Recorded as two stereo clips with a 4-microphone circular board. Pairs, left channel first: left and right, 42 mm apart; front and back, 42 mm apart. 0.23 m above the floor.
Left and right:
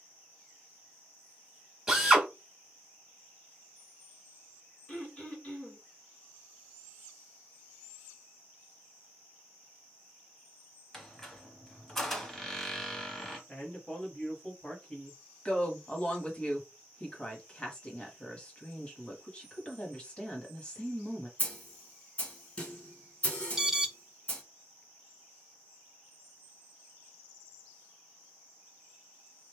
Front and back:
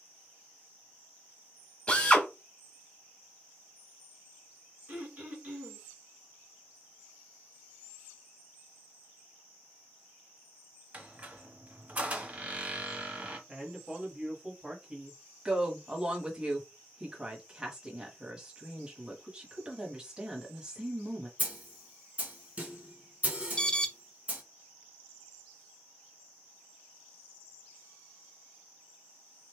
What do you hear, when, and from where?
1.9 s a drill: 20° right, 1.4 m
4.9 s throat clearing: 140° left, 2.5 m
10.9 s a squeak: 160° left, 0.9 m
13.5 s a man speaking: 125° left, 1.4 m
15.4 s a woman speaking: 125° left, 1.1 m
21.4 s a snare drum: 140° left, 2 m
23.6 s an alarm: 25° right, 0.6 m